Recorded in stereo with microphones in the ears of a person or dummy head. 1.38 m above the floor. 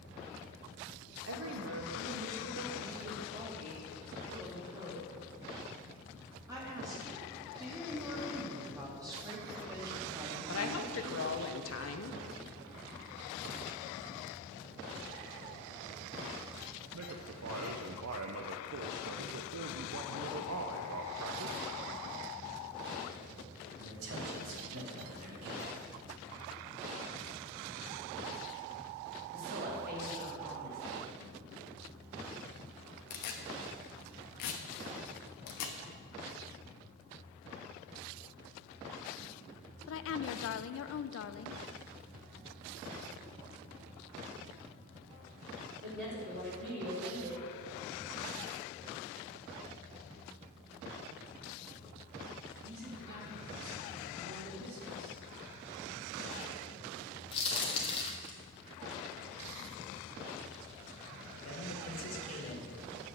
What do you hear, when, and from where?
1.3 s a woman speaking: 65° right (ahead or behind), 1.0 m; by 5.0 s 30° right (ahead or behind), 4 m
6.5 s a woman speaking: 15° right (ahead or behind), 2 m
10.5 s a woman speaking: 75° left (ahead or behind), 0.9 m
16.9 s a man speaking: 80° right, 0.6 m
23.8 s a man speaking: 85° right, 2.5 m
29.3 s a woman speaking: 45° right (ahead or behind), 2.5 m
33.1 s tearing paper: 50° left (ahead or behind), 1.0 m
39.9 s a woman speaking: 80° left, 0.5 m
45.8 s a woman speaking: 55° right (ahead or behind), 4 m
52.6 s a man speaking: 55° right (ahead or behind), 2.5 m
57.3 s a crack: 35° left (ahead or behind), 1.6 m
61.5 s a man speaking: 75° left (ahead or behind), 1.4 m